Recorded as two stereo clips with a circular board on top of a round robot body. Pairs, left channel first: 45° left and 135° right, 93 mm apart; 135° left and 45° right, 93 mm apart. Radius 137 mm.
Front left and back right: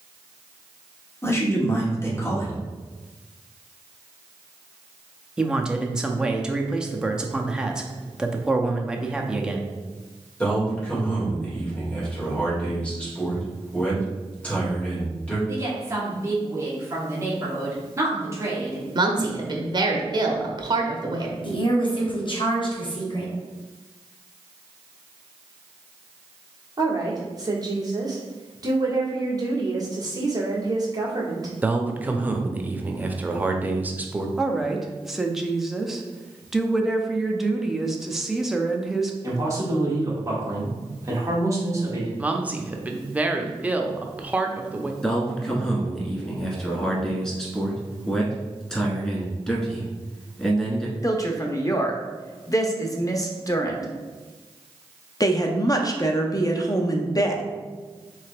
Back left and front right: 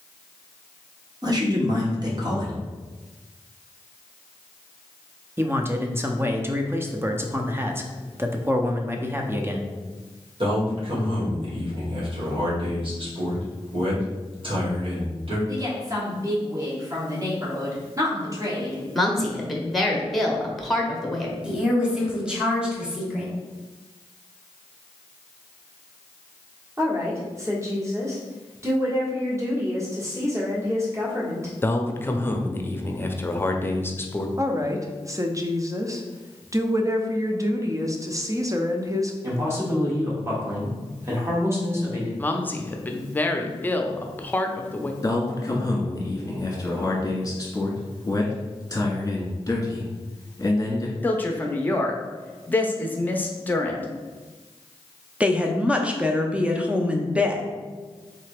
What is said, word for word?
Unless you do mind what they call it. He wanted, in some way, to replace the birds upon the hats, that the poor woman might be happy again. Thou wilt come home in the evening after a hard day's sport, wet, tired, and dirty. To get some bigwig from the neighborhood, not in the trade. Muncie had been very ill, a part of the way. The heir was simply charged with secret. All right, said Jesus. Do whatever your duty is to Caesar and his government. Thou wilt come home in the evening after a hard day's sport. All right, said Jesus. Do whatever your duty is to Caesar and his... Impossibility of buckling and harmlessness of a... Mumsy had been very ill, a part of the way... Thou wilt come home in the evening after a hard day's sport, wet, tired, and dirty, and then... Filcher from New York. This is Miss Durrant. They had much better be at home in bed.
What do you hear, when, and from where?
1.2 s a man speaking: 10° right, 1.5 m
5.4 s a man speaking: 60° right, 0.7 m
10.4 s a man speaking: 30° right, 2 m
15.5 s a woman speaking: 85° right, 1.8 m
18.9 s a woman speaking: 135° right, 1.0 m
21.4 s a woman speaking: 35° left, 1.6 m
26.8 s a woman speaking: 100° right, 1.8 m
31.6 s a man speaking: 170° left, 0.7 m
34.4 s a woman speaking: 50° right, 0.8 m
39.2 s a man speaking: 95° right, 1.7 m
42.2 s a woman speaking: 175° left, 0.7 m
45.0 s a man speaking: 115° left, 1.4 m
51.0 s a woman speaking: 75° left, 0.9 m
55.2 s a woman speaking: 25° left, 0.8 m